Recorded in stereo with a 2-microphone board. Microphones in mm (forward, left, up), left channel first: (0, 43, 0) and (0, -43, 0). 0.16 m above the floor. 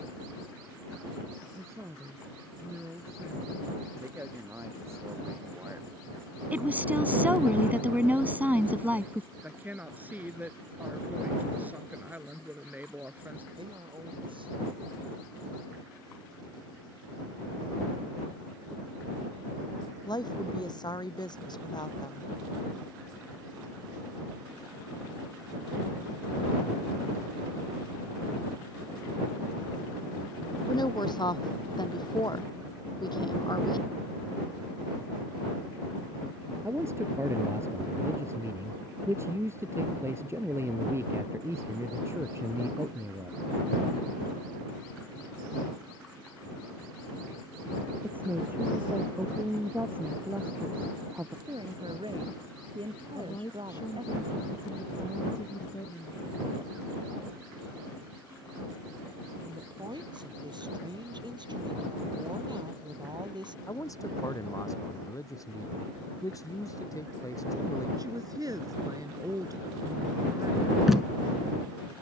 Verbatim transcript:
I'm sorry. I'm really sorry. Take out your knife and slowly inquire. It was still so early that there were no signs of life with... I cannot see that our voyage to the sunken island will enable our friends... They are only asleep. Life would be a sorry business without them. We're no worse off than before we came, are we? I once took part in Moscow in a religious meeting, which used to take place generally in the week after Easter near the church in the Otney Its nature is like opening dozens of lectures, preparing for a race, to encourage rather exercise in the science of eternity. And the points of this strange instrument are worn out with all this... I once took part in Moscow in a religious meeting, which used to take place generally... She was his by an old...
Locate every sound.
1.6 s a woman speaking: 30° right (ahead or behind)
4.0 s a man speaking: 30° right (ahead or behind)
6.5 s a woman speaking: 20° right (ahead or behind)
9.4 s a woman speaking: 20° right (ahead or behind)
13.6 s a man speaking: 80° right
20.1 s a woman speaking: 55° left (ahead or behind)
30.7 s a woman speaking: 55° left (ahead or behind)
36.6 s a man speaking: 30° right (ahead or behind)
48.0 s a woman speaking: 20° right (ahead or behind)
51.5 s a woman speaking: 80° right
53.1 s a woman speaking: 55° left (ahead or behind)
59.5 s a woman speaking: 60° right (ahead or behind)
63.7 s a man speaking: 40° left (ahead or behind)
68.0 s a woman speaking: 50° right (ahead or behind)
70.9 s tape being pulled: 5° right (ahead or behind)